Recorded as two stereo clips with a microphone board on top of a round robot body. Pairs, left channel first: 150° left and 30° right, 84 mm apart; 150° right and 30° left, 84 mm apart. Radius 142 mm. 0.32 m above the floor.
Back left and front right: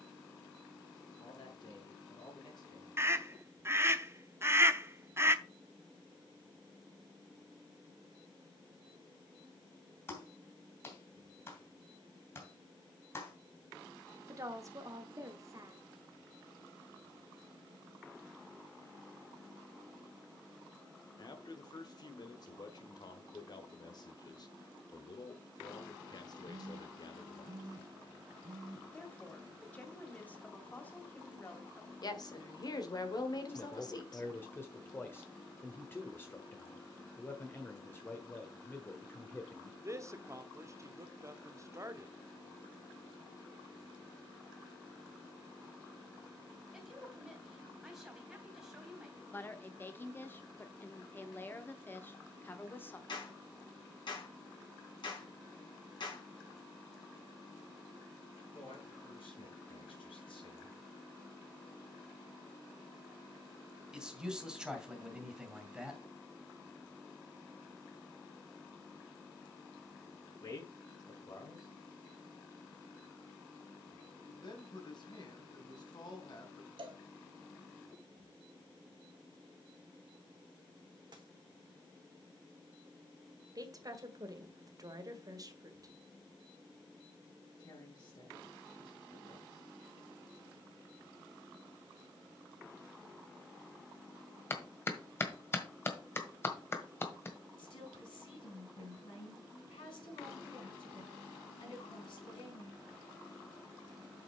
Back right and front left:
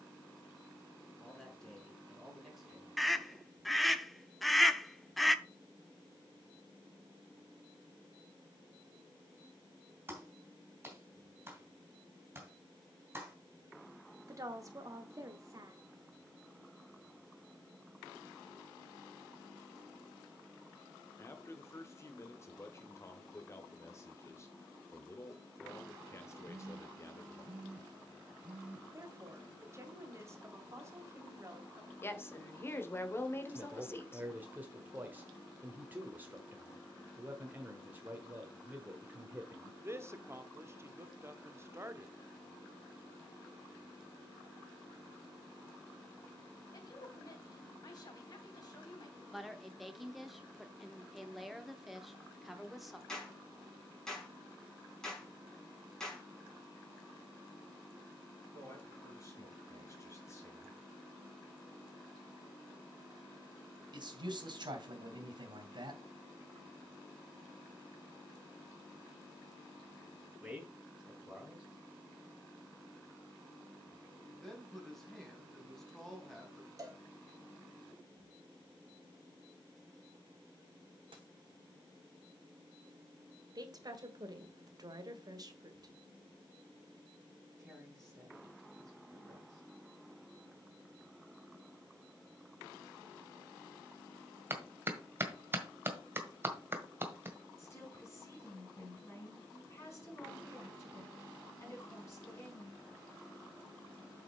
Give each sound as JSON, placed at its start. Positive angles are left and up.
{"t": 1.2, "sound": "a man speaking", "azimuth_deg": 130, "distance_m": 4.5}
{"t": 3.0, "sound": "a scream", "azimuth_deg": -60, "distance_m": 0.9}
{"t": 10.1, "sound": "a clap", "azimuth_deg": 95, "distance_m": 3.5}
{"t": 14.3, "sound": "a woman speaking", "azimuth_deg": 0, "distance_m": 1.1}
{"t": 21.2, "sound": "a man speaking", "azimuth_deg": 160, "distance_m": 1.3}
{"t": 26.5, "sound": "a phone buzzing", "azimuth_deg": -40, "distance_m": 1.0}
{"t": 28.9, "sound": "a woman speaking", "azimuth_deg": 80, "distance_m": 2.5}
{"t": 32.0, "sound": "a woman speaking", "azimuth_deg": 155, "distance_m": 1.7}
{"t": 33.5, "sound": "a man speaking", "azimuth_deg": 90, "distance_m": 1.4}
{"t": 39.8, "sound": "a man speaking", "azimuth_deg": -10, "distance_m": 1.3}
{"t": 46.7, "sound": "a woman speaking", "azimuth_deg": -115, "distance_m": 3.0}
{"t": 49.3, "sound": "a woman speaking", "azimuth_deg": 115, "distance_m": 1.1}
{"t": 53.1, "sound": "a clap", "azimuth_deg": 125, "distance_m": 4.5}
{"t": 58.5, "sound": "a man speaking", "azimuth_deg": 155, "distance_m": 5.0}
{"t": 63.9, "sound": "a man speaking", "azimuth_deg": 50, "distance_m": 2.5}
{"t": 70.4, "sound": "a man speaking", "azimuth_deg": 110, "distance_m": 3.5}
{"t": 74.3, "sound": "a man speaking", "azimuth_deg": 125, "distance_m": 3.5}
{"t": 76.8, "sound": "a cowbell", "azimuth_deg": -20, "distance_m": 2.5}
{"t": 81.1, "sound": "a dropped coin", "azimuth_deg": 5, "distance_m": 1.4}
{"t": 83.5, "sound": "a woman speaking", "azimuth_deg": 0, "distance_m": 2.0}
{"t": 87.6, "sound": "a woman speaking", "azimuth_deg": 120, "distance_m": 4.0}
{"t": 94.5, "sound": "a clap", "azimuth_deg": 90, "distance_m": 1.8}
{"t": 97.6, "sound": "a woman speaking", "azimuth_deg": 155, "distance_m": 5.5}